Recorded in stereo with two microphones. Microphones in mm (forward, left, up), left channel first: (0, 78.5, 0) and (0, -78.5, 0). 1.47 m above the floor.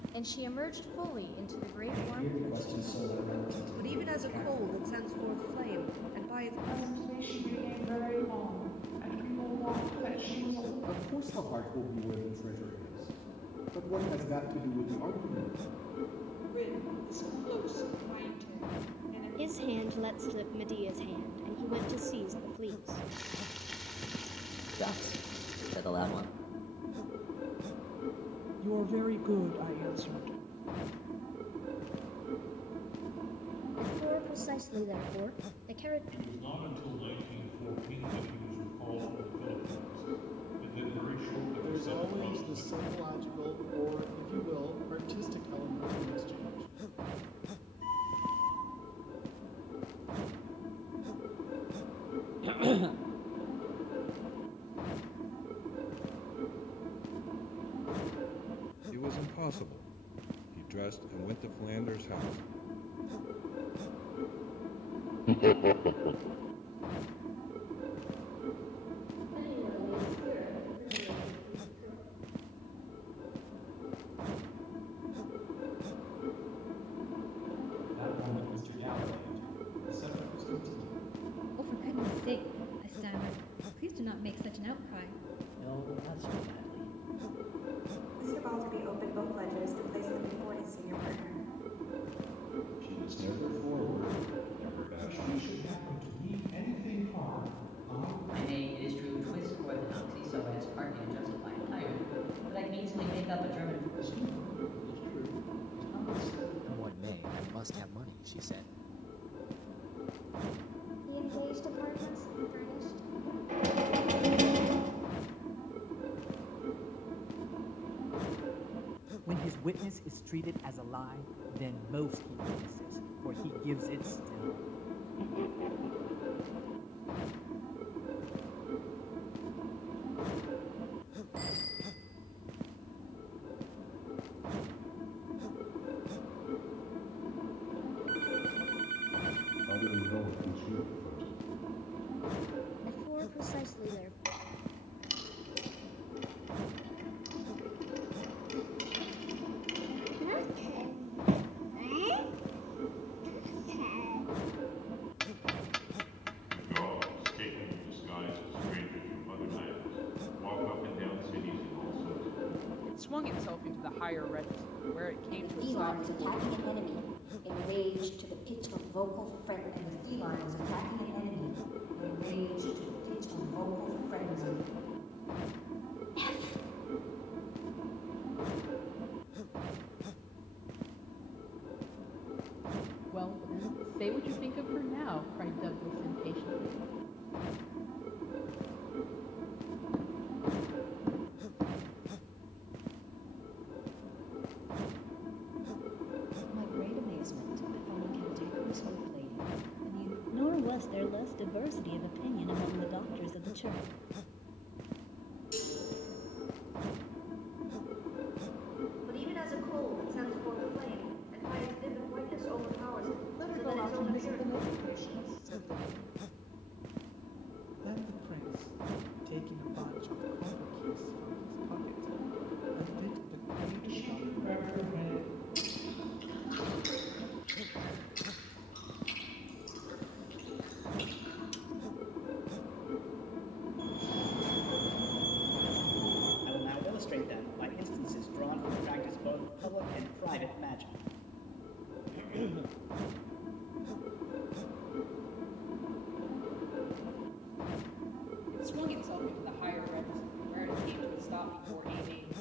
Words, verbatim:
and she emerged fully into the great warmth. But even as a coal that sends forth flame, and by its presentation remain very long, and we will want that she was a... Of course the heart will be where the treasure is. But what has that to do with the argument? Rin is close behind him. And his hand let slip Medea's hand, and he went to seize the fleece. Shucks, said the loud one. You are very good, I answered. Before precisely, therefore, the carriage... It was not until nineteen fourteen that he was recalled from the Philippines, and then very shortly... There's always the psychological, or, if you will, artistic element to an exchange. It was impossible. He dressed and went to Flanders' house. Make such an outcry. No, not so badly. Mister Balderby opened both ledgers and placed them before his senior partner. She was never forward, never bashful. If she should happen to mean anything hard, I... I may, it is true, twist orthodoxy so as partly to justify a tyrant, but I can easily make up a German... Excuse me, it is true. His mother said... Come what may, I must have money, she said. He engaged apartments, furnished... When his witness is treated as a lie, then most he witnesses, for he gives it still. How do we know it was you first? At four precisely, therefore. Dogs, taken in disguise as strangers from other lands, walk up and down cities in all sorts of forms. It swung itself into the higher register, where it came to a stop. And the feline is attacking an enemy, enraged to the pitch of vocal frenzy. And the feline is attacking an enemy, enraged to the pitch of vocal frenzy. Well, then, say what you think of her now, cried Douglas impatiently. To my great amazement, I found the cantankerous old lady, and the... Nor was there less diversity of opinion among the doctors of the church. But even as a coal that sends forth flame, and by its vivid whiteness overpowers it, let her so go out and visit the lady patients, said Lillian. Then the prince, taking a bunch of copper keys from his pocket, undid the great... Is she to grab her head? I will now illustrate them by instances drawn from the practice of both public and private magic. It swung itself into the higher register, where it came to a stop before A A.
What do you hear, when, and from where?
0.1 s a woman speaking: 25° left (ahead or behind), 0.9 m; by 2.9 s 20° left (ahead or behind), 2.5 m
1.9 s a man speaking: 75° left (ahead or behind), 10 m
3.8 s a woman speaking: 80° right, 1.5 m
6.7 s a woman speaking: 10° left (ahead or behind), 9 m
10.9 s a man speaking: 25° left (ahead or behind), 3 m
16.5 s a woman speaking: 45° left (ahead or behind), 4.5 m
19.4 s a woman speaking: 45° right (ahead or behind), 0.7 m
23.1 s boiling: centre (ahead or behind), 3 m
24.8 s a man speaking: 35° left (ahead or behind), 1.5 m
28.6 s a woman speaking: 45° right (ahead or behind), 1.2 m
33.8 s a woman speaking: 70° right (ahead or behind), 1.1 m
36.1 s a man speaking: 60° left (ahead or behind), 9 m
41.6 s a man speaking: 35° right (ahead or behind), 3 m
47.8 s a flute: 80° left, 4 m
52.4 s a cough: 35° right (ahead or behind), 0.8 m
58.9 s a man speaking: 75° left (ahead or behind), 0.6 m
65.3 s laughter: 80° left, 0.5 m
69.3 s a woman speaking: 70° right (ahead or behind), 5.5 m
70.9 s a camera shutter: 80° right, 2.5 m
77.9 s a man speaking: 40° right (ahead or behind), 9.5 m
81.6 s a woman speaking: 65° right (ahead or behind), 2 m
85.6 s a man speaking: 55° left (ahead or behind), 2.5 m
88.2 s a woman speaking: 20° right (ahead or behind), 5.5 m
92.8 s a man speaking: 85° right, 3.5 m
95.1 s a woman speaking: 50° left (ahead or behind), 7 m
98.3 s a man speaking: centre (ahead or behind), 10 m
104.0 s a man speaking: 30° left (ahead or behind), 4 m
106.7 s a man speaking: 25° right (ahead or behind), 0.8 m
111.1 s a woman speaking: 25° left (ahead or behind), 3.5 m
113.5 s knocking: 55° right (ahead or behind), 1.4 m
119.3 s a man speaking: 15° right (ahead or behind), 0.8 m
125.2 s laughter: 55° left (ahead or behind), 1.7 m
131.4 s a bicycle bell: 70° left (ahead or behind), 8.5 m
138.1 s a phone ringing: 55° right (ahead or behind), 1.4 m
139.7 s a man speaking: 55° left (ahead or behind), 2.5 m
142.9 s a woman speaking: 80° left, 0.7 m
144.2 s keys jangling: 65° right (ahead or behind), 3.5 m
150.2 s a child speaking: 50° right (ahead or behind), 0.6 m
155.2 s ticking: 5° left (ahead or behind), 0.7 m
156.5 s a man speaking: 10° left (ahead or behind), 10 m
162.9 s a woman speaking: 5° left (ahead or behind), 0.8 m
165.3 s a woman speaking: 35° left (ahead or behind), 3.5 m
169.7 s a woman speaking: 25° left (ahead or behind), 8.5 m
176.2 s whispering: 35° left (ahead or behind), 2.5 m
183.1 s a woman speaking: 10° left (ahead or behind), 1.1 m
189.9 s footsteps: 10° right (ahead or behind), 3.5 m; by 191.8 s 25° right (ahead or behind), 3.5 m
196.5 s a woman speaking: 55° right (ahead or behind), 2.5 m
200.3 s a woman speaking: 45° left (ahead or behind), 1.0 m
205.5 s a chime: 75° left (ahead or behind), 4 m
209.1 s a woman speaking: 5° right (ahead or behind), 6.5 m
213.4 s a woman speaking: 25° left (ahead or behind), 3 m
217.8 s a man speaking: 35° right (ahead or behind), 1.9 m
223.8 s a woman speaking: 65° right (ahead or behind), 9 m
225.6 s chewing: 65° left (ahead or behind), 10 m
231.5 s a snare drum: 45° left (ahead or behind), 1.1 m
233.8 s a fire alarm: 75° left (ahead or behind), 4 m
236.4 s a man speaking: 65° left (ahead or behind), 2.5 m
242.1 s a cough: 55° right (ahead or behind), 0.8 m
248.5 s a woman speaking: 55° right (ahead or behind), 4 m